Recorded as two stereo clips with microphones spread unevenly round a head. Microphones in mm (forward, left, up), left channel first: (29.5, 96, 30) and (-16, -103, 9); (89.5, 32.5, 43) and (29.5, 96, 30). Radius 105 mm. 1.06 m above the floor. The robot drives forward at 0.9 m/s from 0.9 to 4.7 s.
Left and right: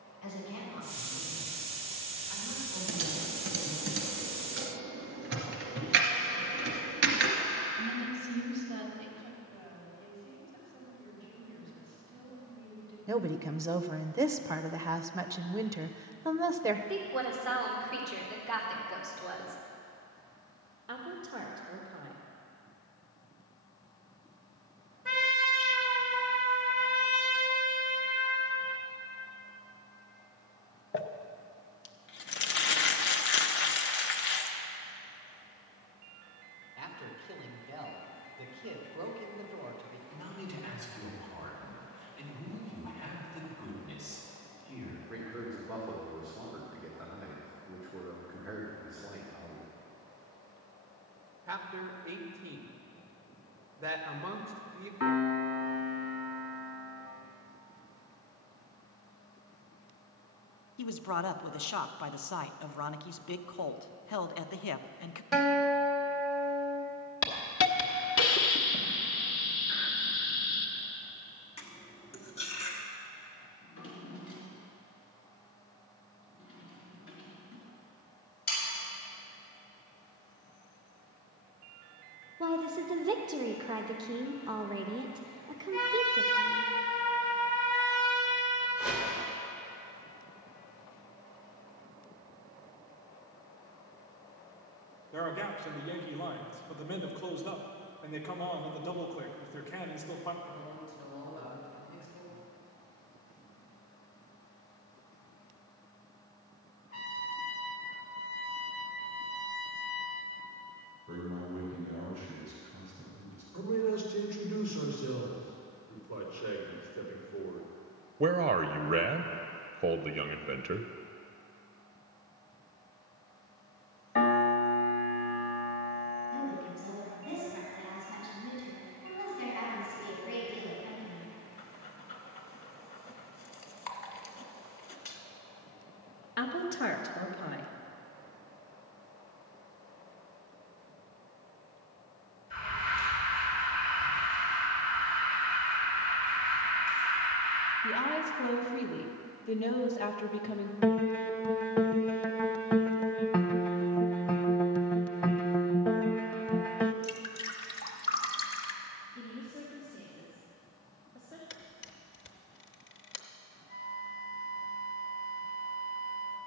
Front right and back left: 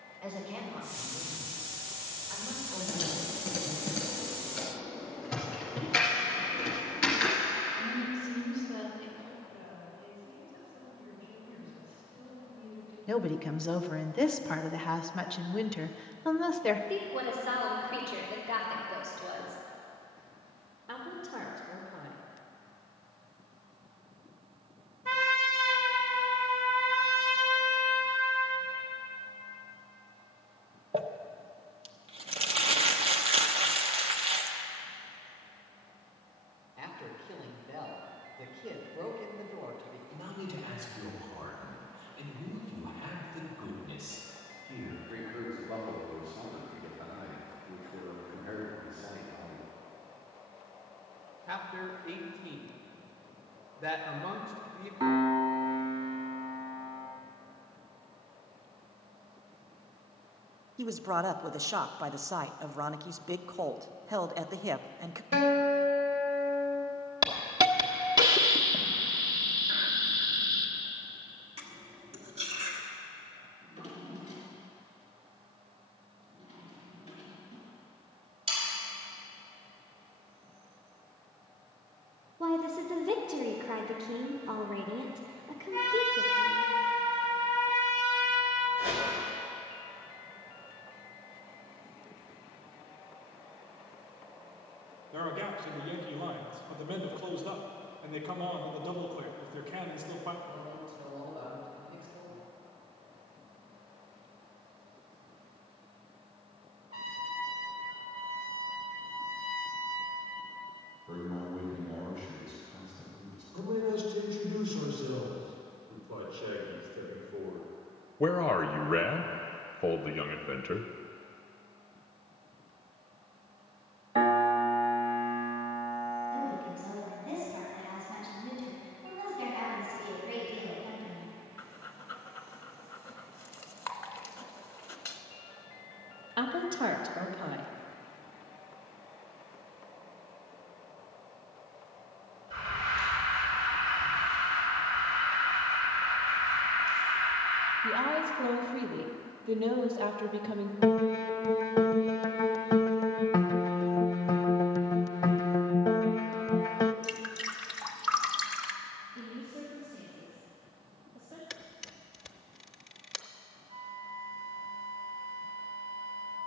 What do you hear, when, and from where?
0.2 s a woman speaking: 55° left, 4 m; by 3.9 s 100° left, 3.5 m
2.9 s typing on a keyboard: 85° right, 1.6 m; by 7.3 s 135° right, 2 m
7.8 s a woman speaking: 165° right, 2.5 m
9.4 s a woman speaking: straight behind, 5 m
13.1 s a woman speaking: 140° right, 0.6 m
16.9 s a woman speaking: 170° left, 3 m
20.9 s a woman speaking: 170° right, 1.4 m
25.1 s a trumpet: 170° left, 3 m
30.9 s crumpling: 120° left, 0.6 m
36.8 s a man speaking: 170° right, 2.0 m
40.1 s a man speaking: 140° left, 3.5 m
45.1 s a man speaking: 170° left, 1.7 m
51.5 s a man speaking: 175° right, 1.5 m
55.0 s a piano: 95° left, 2 m
60.8 s a man speaking: 75° left, 0.6 m
65.3 s a guitar: 165° left, 2.5 m
67.2 s a hiss: 95° left, 1.2 m
71.6 s cutlery clinking: 140° left, 1.3 m
73.6 s a drawer: 145° left, 4 m
78.5 s sawing: 125° left, 5.5 m
82.4 s a woman speaking: 175° right, 0.8 m
85.7 s a trumpet: 150° left, 5.5 m
88.8 s a whoosh: 170° left, 2.5 m
95.1 s a man speaking: 155° left, 1.7 m
100.4 s a man speaking: 120° left, 5 m
106.9 s a trumpet: 130° left, 2.5 m
111.1 s a man speaking: 165° right, 3.5 m
113.5 s a man speaking: 125° left, 3.5 m
118.2 s a man speaking: 115° right, 0.6 m
124.2 s a piano: 130° left, 2.0 m
126.3 s a woman speaking: 120° left, 5.5 m
131.6 s breathing: 20° left, 1.3 m
136.4 s a woman speaking: 125° left, 1.2 m
142.5 s an alarm: 145° left, 4 m
147.8 s a woman speaking: 140° left, 1.2 m
150.8 s a piano: 10° right, 0.6 m
157.0 s dripping: 50° left, 0.9 m
159.2 s a woman speaking: 150° left, 2.5 m
161.5 s a camera shutter: 40° left, 0.9 m
163.7 s a flute: 130° left, 2 m